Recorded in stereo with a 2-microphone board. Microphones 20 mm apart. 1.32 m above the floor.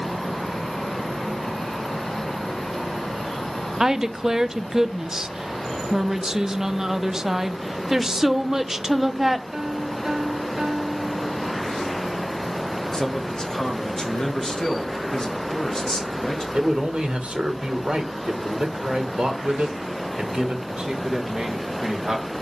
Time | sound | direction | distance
3.8 | a woman speaking | 25° right (ahead or behind) | 0.6 m
9.5 | a piano | 50° right (ahead or behind) | 1.5 m
12.9 | a man speaking | 40° left (ahead or behind) | 1.8 m
16.5 | a man speaking | 70° right (ahead or behind) | 1.3 m
20.7 | a man speaking | 55° right (ahead or behind) | 1.7 m